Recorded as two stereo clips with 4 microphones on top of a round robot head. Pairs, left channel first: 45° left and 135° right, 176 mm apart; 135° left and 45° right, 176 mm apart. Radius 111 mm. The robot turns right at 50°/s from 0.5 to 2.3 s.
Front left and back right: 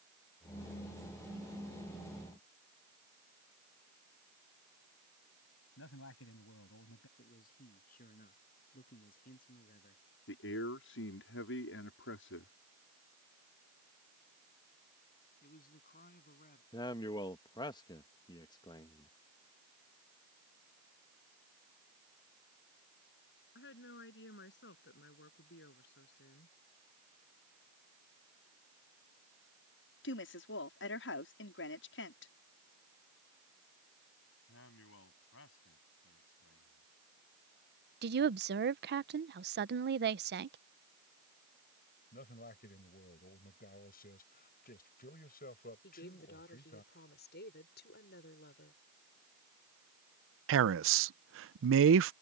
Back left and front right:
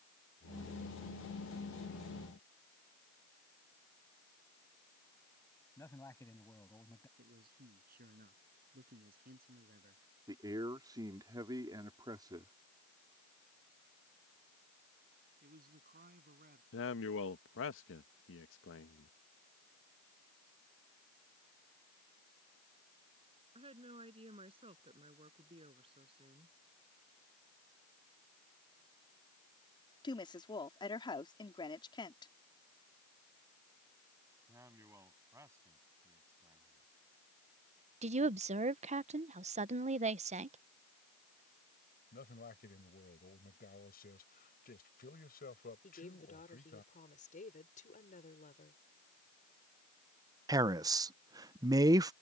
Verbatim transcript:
Nothing like it in the world, old MacDonald. It was he, sure enough, looking as handsome as ever. The air seemed heavy and oppressive. It was the cry of a rabbit. Samuel Prescott, he exclaimed. I had no idea myself that my work would be over so soon. To Missus Wolfe at her house in Greenwich, Kent. Samuel Prescott, he exclaimed. Did you observe, Captain, how suddenly they sank? Nothing like it in the world, old MacDowell says. Just fill yourself up. He gave the daughter he had promised David to another lover. Paris, May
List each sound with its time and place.
5.8 s a man speaking: 60° left
7.2 s a man speaking: straight ahead
10.3 s a man speaking: 25° left
15.4 s a man speaking: straight ahead
16.7 s a man speaking: 115° left
23.6 s a woman speaking: 15° left
30.0 s a woman speaking: 65° left
34.5 s a man speaking: 30° left
38.0 s a woman speaking: 100° right
42.1 s a man speaking: 90° left
45.8 s a woman speaking: 80° left
50.5 s a man speaking: 120° right